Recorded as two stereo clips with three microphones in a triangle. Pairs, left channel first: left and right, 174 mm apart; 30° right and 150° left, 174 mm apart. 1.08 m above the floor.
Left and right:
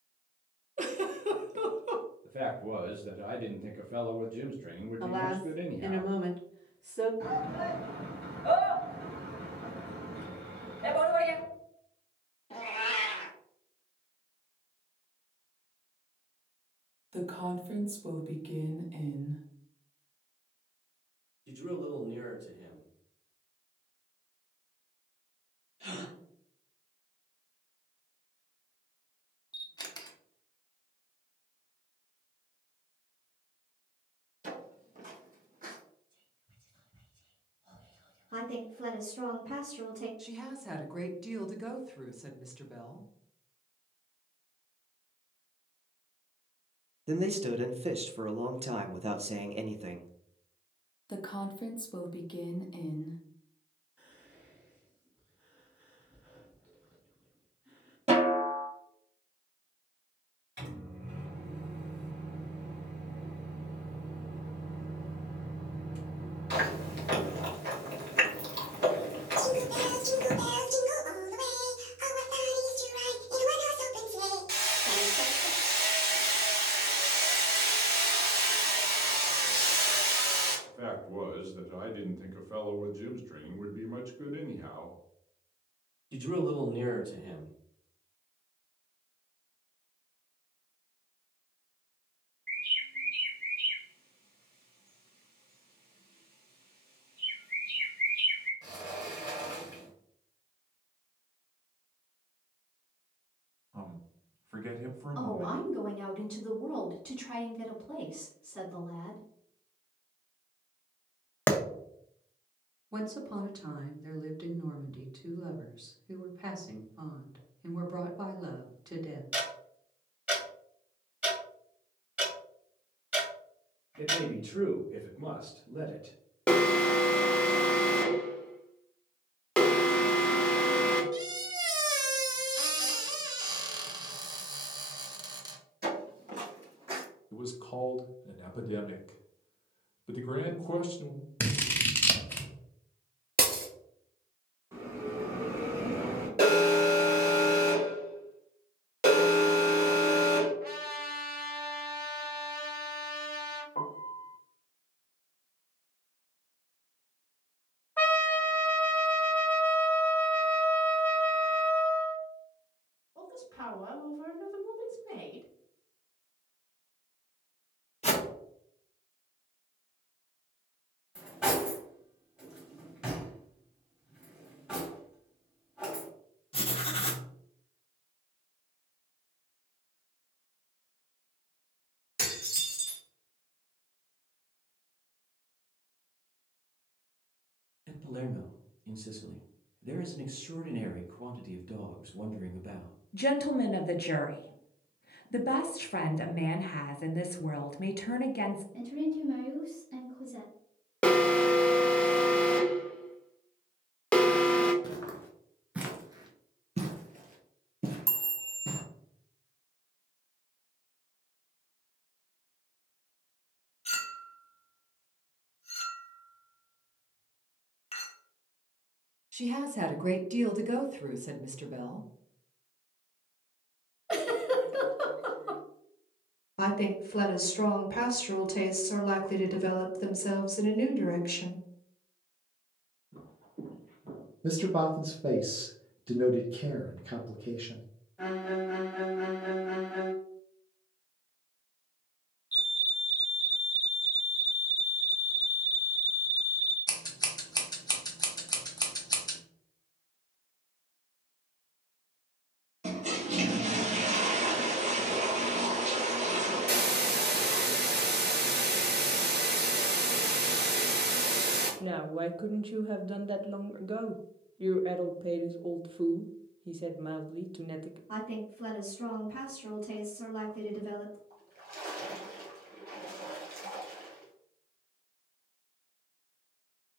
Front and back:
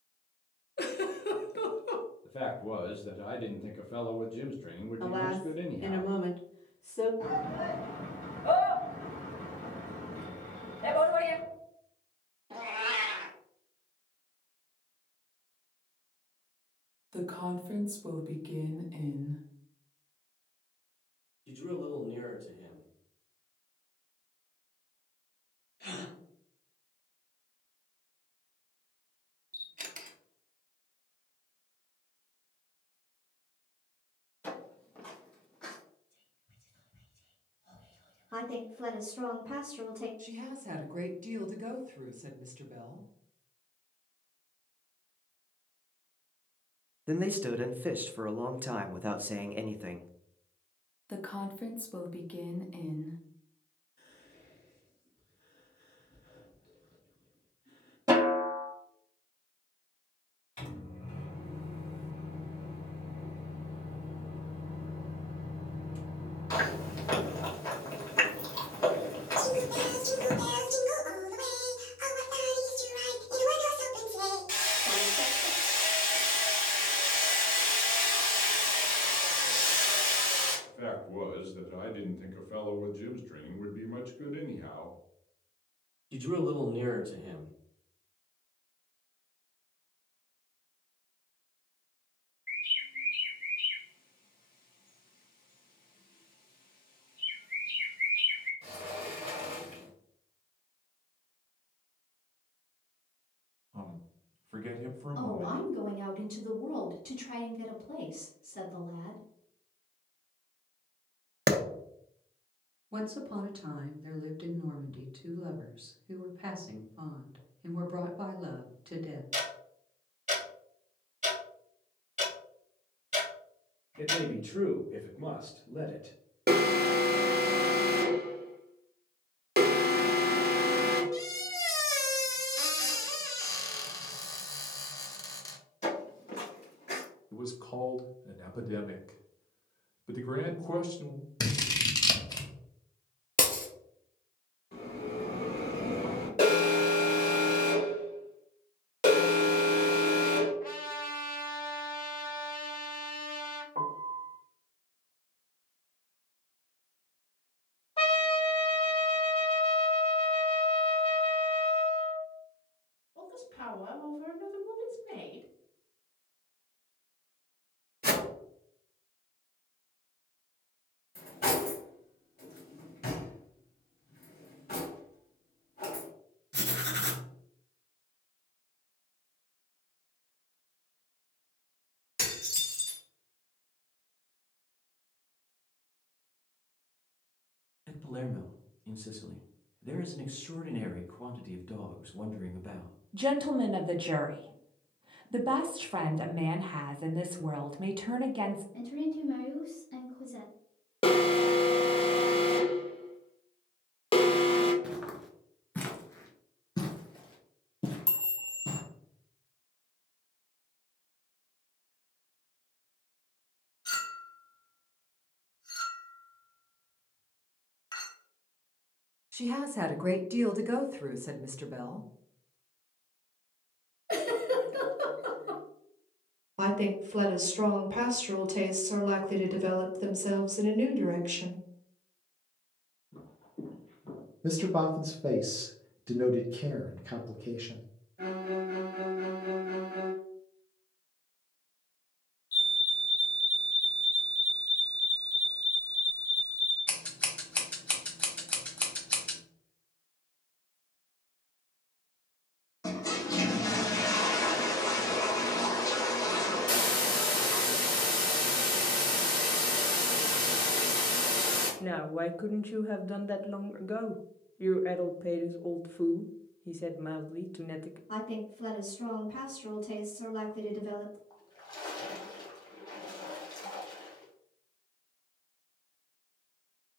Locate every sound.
0.8 s a giggle: 45° right, 0.7 m
2.2 s a man speaking: 80° right, 0.6 m
5.0 s a woman speaking: 80° right, 2 m
7.2 s a shout: 75° right, 2 m
12.5 s a cat meowing: 115° left, 1.1 m
17.1 s a woman speaking: 140° right, 1.7 m
21.5 s a man speaking: 85° right, 2.5 m
25.8 s a gasp: 40° right, 1.8 m
29.5 s a camera shutter: 150° left, 0.8 m
34.4 s footsteps: 105° right, 1.6 m; by 35.8 s 115° right, 2 m
36.1 s whispering: 30° right, 1.7 m
38.3 s a woman speaking: 135° right, 1.3 m
40.2 s a woman speaking: straight behind, 0.9 m
47.1 s a man speaking: 130° right, 0.5 m
51.1 s a woman speaking: 45° left, 0.7 m
54.0 s whispering: 10° right, 2.5 m
58.1 s a snare drum: 140° right, 1.8 m
60.6 s a microwave: 75° right, 2.5 m
66.5 s chewing: 100° right, 1.7 m
69.4 s singing: 135° right, 1.9 m
74.5 s hammering: 70° right, 1.4 m
80.7 s a man speaking: 20° right, 1.3 m
86.1 s a man speaking: 150° right, 1.6 m
92.5 s a bird: 65° right, 1.7 m
98.6 s a sliding door: 155° right, 1.5 m
103.7 s a man speaking: 160° right, 1.4 m
105.2 s a woman speaking: 10° right, 2.5 m
111.5 s a clap: 170° left, 0.7 m
112.9 s a woman speaking: 155° right, 1.3 m
119.3 s ticking: 170° right, 1.4 m
124.0 s a man speaking: 75° right, 1.6 m
126.5 s an alarm: 175° left, 0.8 m
131.1 s a squeak: 70° right, 0.7 m
135.8 s footsteps: 75° right, 2.5 m; by 137.1 s 30° right, 3 m
137.3 s a man speaking: 35° left, 1.0 m
141.4 s scissors: 20° left, 0.6 m
143.4 s breaking glass: 65° right, 0.7 m
144.7 s a bell: 15° right, 1.9 m
146.4 s an alarm: 70° right, 2 m
150.6 s a trumpet: 65° right, 1.1 m
153.8 s a piano: 125° left, 0.7 m
158.0 s a trumpet: 10° left, 0.6 m
163.2 s a woman speaking: 20° right, 1.9 m
168.0 s a whoosh: 135° left, 1.0 m
171.2 s cutlery clinking: 5° right, 1.8 m
176.5 s writing: 145° left, 0.8 m
182.2 s dishes clattering: 60° right, 1.8 m
187.9 s a man speaking: 110° right, 1.0 m
193.1 s a woman speaking: 95° left, 0.6 m
198.7 s a woman speaking: 50° right, 1.4 m
201.0 s an alarm: 10° left, 0.6 m
204.8 s footsteps: 75° left, 1.1 m; by 208.8 s 90° right, 2.5 m
208.1 s a chime: 150° right, 0.6 m
213.8 s a clink: 35° left, 0.7 m
219.3 s a woman speaking: 135° right, 0.7 m
224.1 s a giggle: 175° right, 1.2 m
226.6 s a woman speaking: 110° left, 1.1 m
233.1 s footsteps: 75° right, 2 m; by 234.2 s 65° right, 1.5 m
234.4 s a man speaking: 135° right, 0.7 m
238.2 s a violin: 175° left, 1.2 m
242.5 s a fire alarm: 15° right, 1.8 m
246.9 s scissors: 45° left, 1.0 m
252.8 s a toilet flushing: 90° right, 0.7 m
256.7 s a hiss: 95° right, 1.4 m
261.8 s a woman speaking: 95° right, 0.5 m
268.1 s a woman speaking: 55° right, 2.5 m
271.3 s a splash: 95° right, 1.6 m